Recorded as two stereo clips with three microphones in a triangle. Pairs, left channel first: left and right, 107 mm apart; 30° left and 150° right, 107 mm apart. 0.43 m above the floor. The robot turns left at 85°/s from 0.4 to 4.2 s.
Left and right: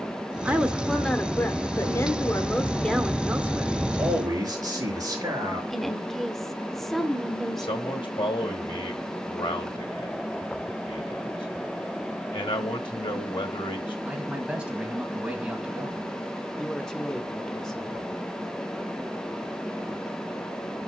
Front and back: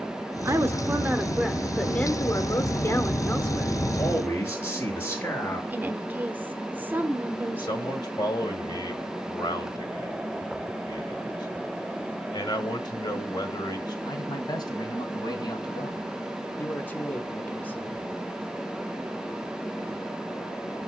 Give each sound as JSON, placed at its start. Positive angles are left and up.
{"t": 0.5, "sound": "a woman speaking", "azimuth_deg": -140, "distance_m": 0.9}
{"t": 4.0, "sound": "a man speaking", "azimuth_deg": -15, "distance_m": 5.5}
{"t": 5.7, "sound": "a woman speaking", "azimuth_deg": 175, "distance_m": 0.9}
{"t": 7.6, "sound": "a man speaking", "azimuth_deg": 65, "distance_m": 1.6}
{"t": 14.1, "sound": "a man speaking", "azimuth_deg": -10, "distance_m": 2.5}
{"t": 16.6, "sound": "a man speaking", "azimuth_deg": 20, "distance_m": 1.0}